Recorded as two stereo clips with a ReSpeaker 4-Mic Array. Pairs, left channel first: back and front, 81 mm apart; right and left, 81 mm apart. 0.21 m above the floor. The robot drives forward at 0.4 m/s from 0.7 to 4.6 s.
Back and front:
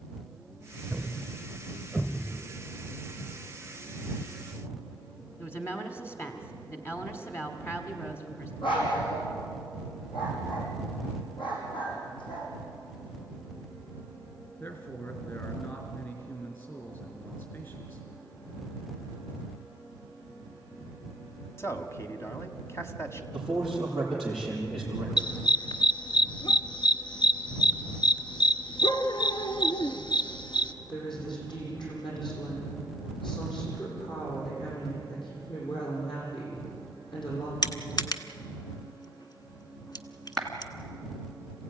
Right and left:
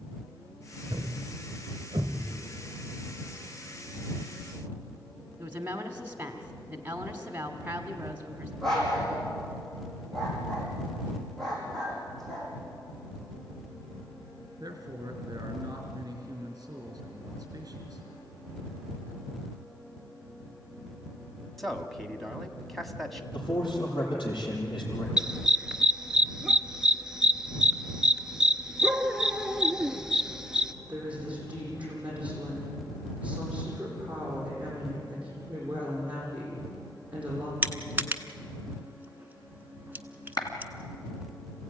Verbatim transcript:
There was a moment of suspense. Then Eleanor Savell proudly rose from her seat. Therefore, there are not many human souls in one species. So, Katie darling, cast that sheet. The force of repetition is great. There is this deep, tremendous light, some secret power in everything that keeps me well and happy, and alive.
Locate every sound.
0.9 s a thud: 75° left, 1.8 m; by 2.5 s 95° left, 1.7 m
5.4 s a woman speaking: 145° left, 1.5 m
8.6 s a dog barking: 175° right, 5.5 m
14.6 s a man speaking: 130° left, 3.5 m
21.6 s a man speaking: 175° right, 1.5 m
23.3 s a man speaking: 95° right, 5.5 m
25.2 s a dog barking: 170° left, 1.0 m
30.9 s a woman speaking: 165° left, 9.5 m
37.6 s crushing: 155° left, 1.0 m
40.4 s a clap: 90° right, 2.5 m